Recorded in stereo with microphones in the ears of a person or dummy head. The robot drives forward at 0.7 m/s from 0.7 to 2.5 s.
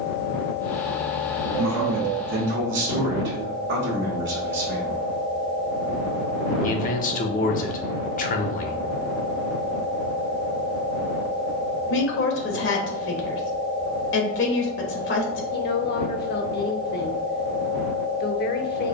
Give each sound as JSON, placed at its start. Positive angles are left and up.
{"t": 1.6, "sound": "a man speaking", "side_deg": -80, "distance_m": 0.9}
{"t": 6.6, "sound": "a man speaking", "side_deg": 35, "distance_m": 0.6}
{"t": 11.9, "sound": "a woman speaking", "side_deg": 55, "distance_m": 1.0}
{"t": 15.5, "sound": "a woman speaking", "side_deg": 45, "distance_m": 0.6}